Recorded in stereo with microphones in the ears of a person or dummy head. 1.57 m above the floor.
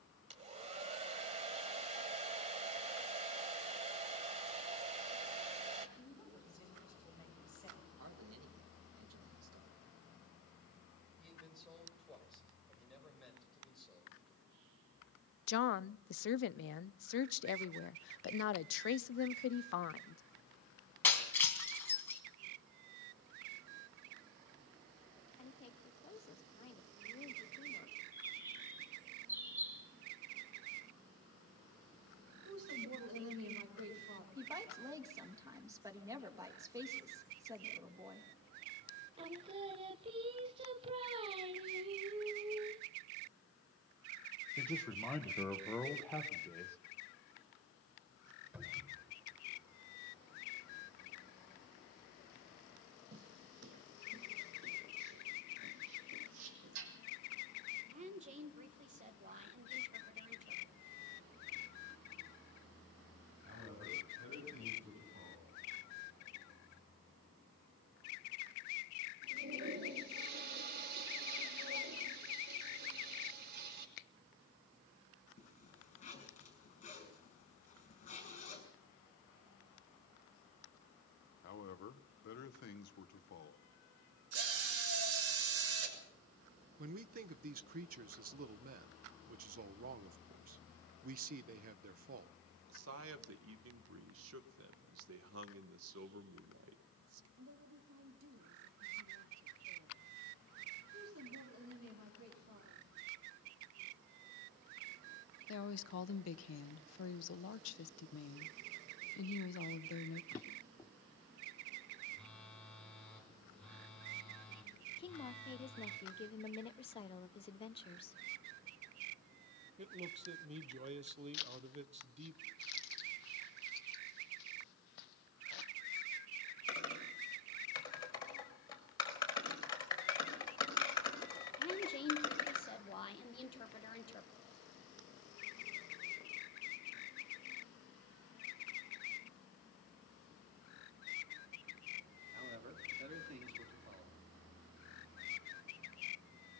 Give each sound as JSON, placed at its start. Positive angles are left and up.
{"t": 0.3, "sound": "a hair dryer", "side_deg": -35, "distance_m": 2.5}
{"t": 6.0, "sound": "a woman speaking", "side_deg": 20, "distance_m": 7.0}
{"t": 8.0, "sound": "a man speaking", "side_deg": -80, "distance_m": 2.5}
{"t": 11.2, "sound": "a man speaking", "side_deg": 0, "distance_m": 6.5}
{"t": 15.5, "sound": "a woman speaking", "side_deg": 65, "distance_m": 0.5}
{"t": 21.0, "sound": "breaking glass", "side_deg": 10, "distance_m": 3.5}
{"t": 25.4, "sound": "a woman speaking", "side_deg": 35, "distance_m": 1.3}
{"t": 28.1, "sound": "a bird", "side_deg": -15, "distance_m": 3.5}
{"t": 32.5, "sound": "a woman speaking", "side_deg": -85, "distance_m": 7.0}
{"t": 34.4, "sound": "a woman speaking", "side_deg": -15, "distance_m": 2.5}
{"t": 39.2, "sound": "singing", "side_deg": -30, "distance_m": 0.8}
{"t": 44.6, "sound": "a man speaking", "side_deg": 10, "distance_m": 1.4}
{"t": 48.5, "sound": "a cupboard door", "side_deg": -10, "distance_m": 5.0}
{"t": 53.1, "sound": "footsteps", "side_deg": -50, "distance_m": 4.0}
{"t": 57.9, "sound": "a woman speaking", "side_deg": -40, "distance_m": 1.8}
{"t": 63.4, "sound": "a man speaking", "side_deg": -40, "distance_m": 8.5}
{"t": 69.2, "sound": "a toilet flushing", "side_deg": -60, "distance_m": 5.0}
{"t": 74.0, "sound": "a finger snap", "side_deg": 50, "distance_m": 0.7}
{"t": 75.4, "sound": "a zipper", "side_deg": 40, "distance_m": 6.0}
{"t": 81.4, "sound": "a man speaking", "side_deg": 60, "distance_m": 1.2}
{"t": 84.3, "sound": "a drill", "side_deg": -80, "distance_m": 6.0}
{"t": 86.8, "sound": "a man speaking", "side_deg": -50, "distance_m": 0.8}
{"t": 92.7, "sound": "a man speaking", "side_deg": -80, "distance_m": 1.8}
{"t": 97.4, "sound": "a woman speaking", "side_deg": -70, "distance_m": 2.5}
{"t": 100.9, "sound": "a woman speaking", "side_deg": -85, "distance_m": 4.5}
{"t": 105.5, "sound": "a woman speaking", "side_deg": 80, "distance_m": 1.1}
{"t": 110.3, "sound": "a drawer", "side_deg": 15, "distance_m": 1.2}
{"t": 112.1, "sound": "a phone buzzing", "side_deg": 5, "distance_m": 5.5}
{"t": 115.0, "sound": "a woman speaking", "side_deg": 30, "distance_m": 0.8}
{"t": 119.8, "sound": "a man speaking", "side_deg": -40, "distance_m": 0.9}
{"t": 121.3, "sound": "a zipper", "side_deg": 55, "distance_m": 1.0}
{"t": 126.7, "sound": "typing on a keyboard", "side_deg": 25, "distance_m": 5.0}
{"t": 131.6, "sound": "a woman speaking", "side_deg": 30, "distance_m": 1.9}
{"t": 142.3, "sound": "a man speaking", "side_deg": -45, "distance_m": 3.0}